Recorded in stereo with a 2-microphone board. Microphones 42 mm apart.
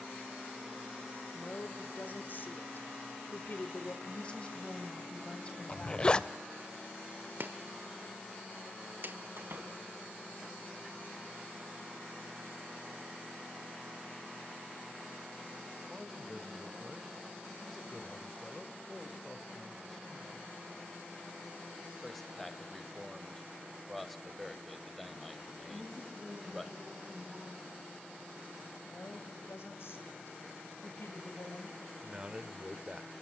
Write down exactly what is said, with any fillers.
No, he doesn't see it. Repeated the look Missus Beaumont glanced from back. First attack of reformed crossed the barricade, the dynamite remained. Right. No, he doesn't see it. Repeated the woman. Mounted and rode back.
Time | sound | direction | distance
1.3 | a woman speaking | 45° left (ahead or behind) | 1.5 m
4.0 | a woman speaking | 25° left (ahead or behind) | 3 m
5.7 | a zipper | 20° left (ahead or behind) | 0.5 m
7.4 | chopping | 50° right (ahead or behind) | 1.4 m
9.4 | a door slam | 55° right (ahead or behind) | 3 m
15.9 | a man speaking | 5° left (ahead or behind) | 2 m
22.0 | a man speaking | centre (ahead or behind) | 1.9 m
25.7 | a woman speaking | 20° left (ahead or behind) | 7.5 m
28.9 | a woman speaking | 65° left (ahead or behind) | 3 m
32.0 | a man speaking | 25° right (ahead or behind) | 1.2 m